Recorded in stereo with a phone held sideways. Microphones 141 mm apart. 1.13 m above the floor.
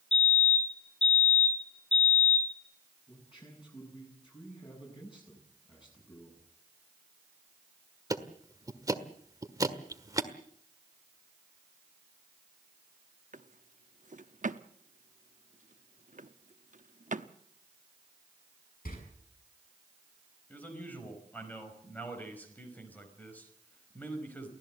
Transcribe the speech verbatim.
"What chance would we three have against them?" asked the girl. It was unusual, I know, nowadays to do things like this, mainly because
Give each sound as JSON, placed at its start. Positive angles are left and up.
{"t": 0.1, "sound": "a fire alarm", "side_deg": 50, "distance_m": 3.5}
{"t": 3.1, "sound": "a man speaking", "side_deg": 35, "distance_m": 7.0}
{"t": 8.1, "sound": "ticking", "side_deg": -25, "distance_m": 1.5}
{"t": 13.3, "sound": "a drawer", "side_deg": -65, "distance_m": 0.9}
{"t": 18.9, "sound": "a door slam", "side_deg": 90, "distance_m": 7.5}
{"t": 20.5, "sound": "a man speaking", "side_deg": 10, "distance_m": 5.0}